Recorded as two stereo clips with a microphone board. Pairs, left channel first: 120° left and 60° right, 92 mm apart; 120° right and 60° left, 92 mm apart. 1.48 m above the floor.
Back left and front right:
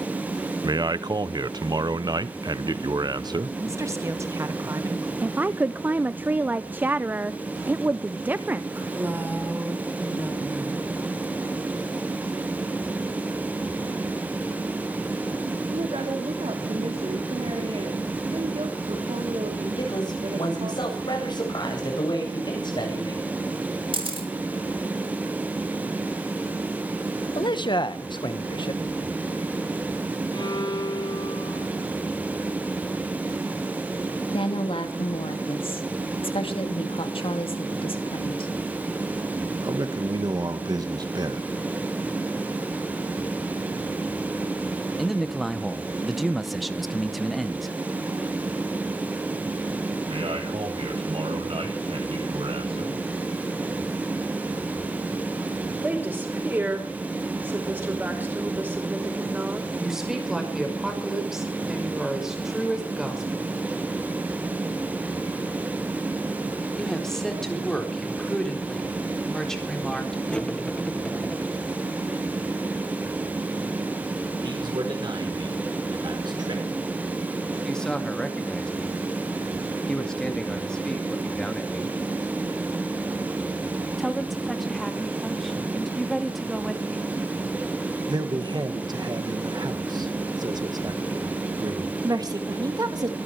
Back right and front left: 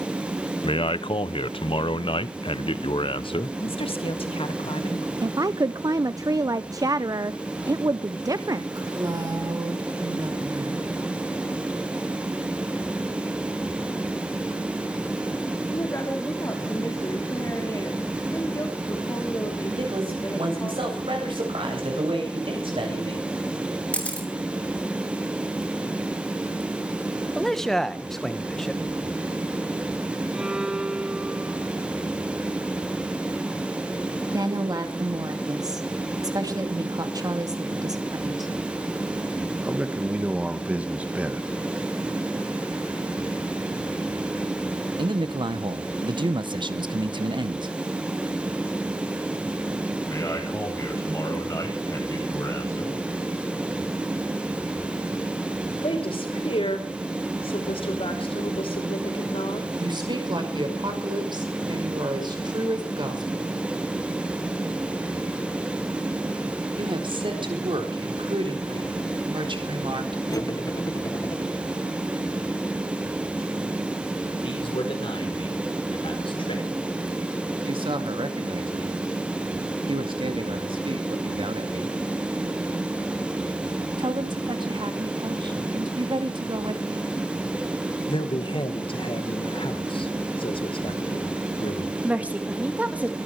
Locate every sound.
0.6 s a man speaking: 105° right, 0.8 m
3.6 s a woman speaking: 115° right, 2 m
5.2 s a woman speaking: 10° left, 0.6 m
8.8 s a woman speaking: 10° left, 6 m
15.7 s a woman speaking: 65° right, 2.5 m
19.7 s a man speaking: 80° left, 8 m
23.9 s a camera shutter: 45° right, 4.5 m
27.4 s a man speaking: 155° left, 1.2 m
30.3 s a violin: 140° left, 1.1 m
34.3 s a woman speaking: 105° left, 2.5 m
39.6 s a man speaking: 15° right, 2 m
45.0 s a man speaking: 30° left, 1.2 m
50.1 s a man speaking: 65° right, 8.5 m
55.8 s a woman speaking: 130° right, 5 m
59.8 s a woman speaking: 25° left, 5.5 m
66.8 s a woman speaking: 35° left, 3.5 m
70.3 s cutlery clinking: 160° right, 1.1 m
74.4 s a man speaking: 95° right, 5.5 m
77.6 s a man speaking: 40° left, 2 m
84.0 s a woman speaking: 30° left, 2.5 m
88.1 s a man speaking: 100° right, 2 m
92.0 s a woman speaking: 15° right, 2.5 m